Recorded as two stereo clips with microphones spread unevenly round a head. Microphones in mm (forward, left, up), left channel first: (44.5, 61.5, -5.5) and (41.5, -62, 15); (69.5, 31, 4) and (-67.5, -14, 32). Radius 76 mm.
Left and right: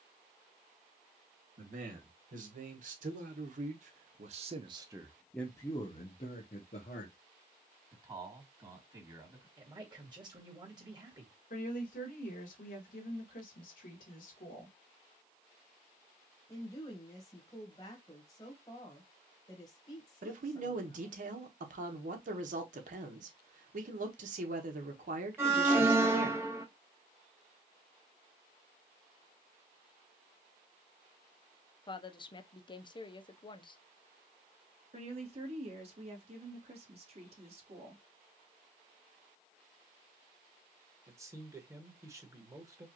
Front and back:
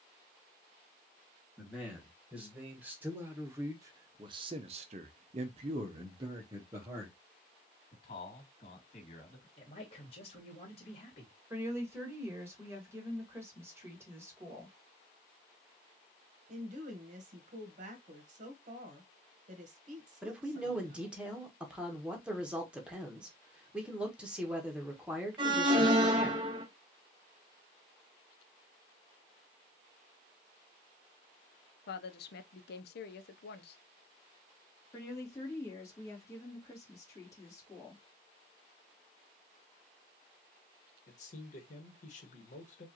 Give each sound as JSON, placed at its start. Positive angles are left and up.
{"t": 1.6, "sound": "a man speaking", "azimuth_deg": -80, "distance_m": 1.9}
{"t": 7.9, "sound": "a man speaking", "azimuth_deg": -35, "distance_m": 2.5}
{"t": 9.6, "sound": "a man speaking", "azimuth_deg": -35, "distance_m": 2.0}
{"t": 11.5, "sound": "a woman speaking", "azimuth_deg": 125, "distance_m": 1.8}
{"t": 16.5, "sound": "a woman speaking", "azimuth_deg": 160, "distance_m": 1.3}
{"t": 20.2, "sound": "a man speaking", "azimuth_deg": -80, "distance_m": 1.1}
{"t": 25.4, "sound": "an alarm", "azimuth_deg": -140, "distance_m": 0.8}
{"t": 31.9, "sound": "a woman speaking", "azimuth_deg": 35, "distance_m": 0.7}
{"t": 34.9, "sound": "a woman speaking", "azimuth_deg": -50, "distance_m": 1.9}
{"t": 41.1, "sound": "a man speaking", "azimuth_deg": -25, "distance_m": 1.5}